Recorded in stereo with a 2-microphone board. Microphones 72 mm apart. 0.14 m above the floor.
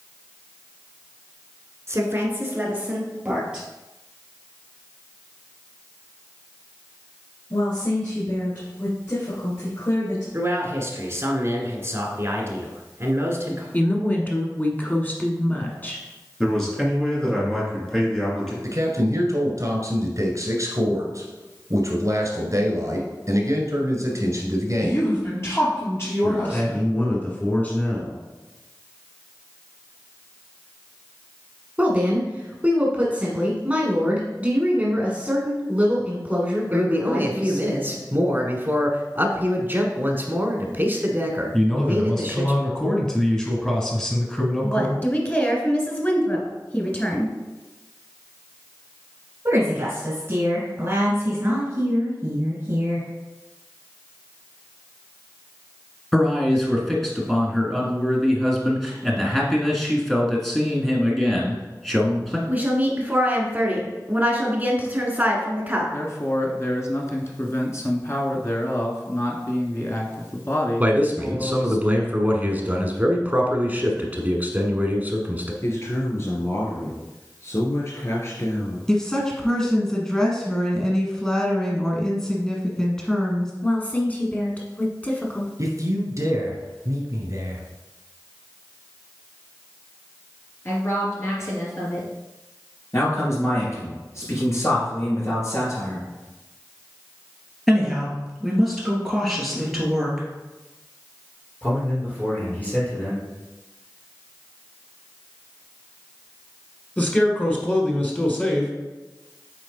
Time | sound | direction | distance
1.9 | a woman speaking | 40° right (ahead or behind) | 1.5 m
7.5 | a woman speaking | 50° left (ahead or behind) | 2.5 m
10.3 | a man speaking | 35° right (ahead or behind) | 1.6 m
13.7 | a woman speaking | 25° left (ahead or behind) | 1.2 m
16.4 | a man speaking | 5° left (ahead or behind) | 2.5 m
18.6 | a man speaking | 45° right (ahead or behind) | 1.6 m
24.8 | a woman speaking | 35° left (ahead or behind) | 3.5 m
26.2 | a man speaking | 25° left (ahead or behind) | 1.4 m
31.8 | a woman speaking | 20° right (ahead or behind) | 1.3 m
36.7 | a man speaking | 25° right (ahead or behind) | 1.2 m
41.5 | a man speaking | 10° left (ahead or behind) | 1.5 m
44.6 | a woman speaking | 30° left (ahead or behind) | 1.4 m
49.5 | a woman speaking | 35° right (ahead or behind) | 1.7 m
56.1 | a man speaking | 5° left (ahead or behind) | 1.6 m
62.5 | a woman speaking | 20° right (ahead or behind) | 1.6 m
65.9 | a man speaking | 40° left (ahead or behind) | 1.4 m
70.8 | a man speaking | 20° right (ahead or behind) | 1.1 m
75.6 | a man speaking | 45° left (ahead or behind) | 3 m
78.9 | a woman speaking | 10° left (ahead or behind) | 1.5 m
83.6 | a woman speaking | 20° left (ahead or behind) | 1.2 m
85.6 | a man speaking | 45° right (ahead or behind) | 2 m
90.7 | a woman speaking | 40° left (ahead or behind) | 3 m
92.9 | a man speaking | 40° left (ahead or behind) | 3 m
97.7 | a woman speaking | centre (ahead or behind) | 2.5 m
101.6 | a man speaking | 25° left (ahead or behind) | 3.5 m
107.0 | a man speaking | 25° left (ahead or behind) | 1.4 m